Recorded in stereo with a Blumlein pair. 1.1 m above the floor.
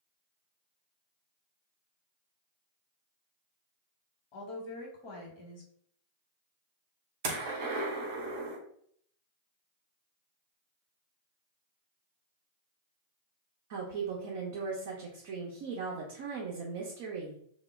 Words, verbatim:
Although very quiet, it is How people can endure such extreme heat all the time is a mystery.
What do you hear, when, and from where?
4.3 s a woman speaking: 45° left, 1.1 m
7.2 s a gunshot: 55° right, 0.6 m
13.7 s a woman speaking: 50° right, 0.5 m